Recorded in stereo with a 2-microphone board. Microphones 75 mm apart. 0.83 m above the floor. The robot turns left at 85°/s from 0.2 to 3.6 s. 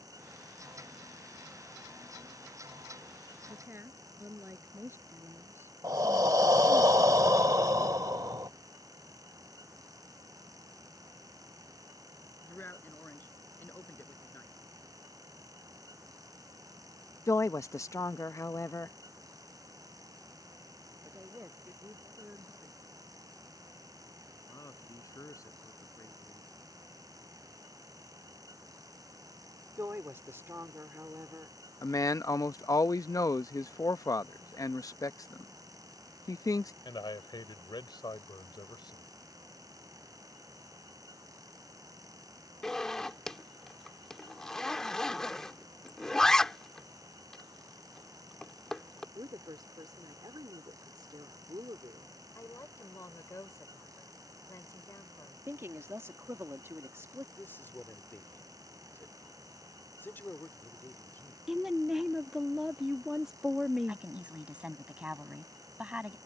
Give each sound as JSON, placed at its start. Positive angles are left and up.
{"t": 3.5, "sound": "a woman speaking", "side_deg": -45}
{"t": 5.8, "sound": "breathing", "side_deg": -50}
{"t": 12.4, "sound": "a man speaking", "side_deg": 25}
{"t": 17.3, "sound": "a woman speaking", "side_deg": 40}
{"t": 21.0, "sound": "a man speaking", "side_deg": -20}
{"t": 24.5, "sound": "a man speaking", "side_deg": 45}
{"t": 29.8, "sound": "a woman speaking", "side_deg": -35}
{"t": 31.8, "sound": "a man speaking", "side_deg": 50}
{"t": 36.9, "sound": "a man speaking", "side_deg": 80}
{"t": 42.6, "sound": "a zipper", "side_deg": 10}
{"t": 49.1, "sound": "a woman speaking", "side_deg": -70}
{"t": 52.4, "sound": "a woman speaking", "side_deg": 45}
{"t": 55.5, "sound": "a man speaking", "side_deg": -35}
{"t": 57.4, "sound": "a man speaking", "side_deg": 25}
{"t": 61.5, "sound": "a woman speaking", "side_deg": -5}
{"t": 63.9, "sound": "a woman speaking", "side_deg": -15}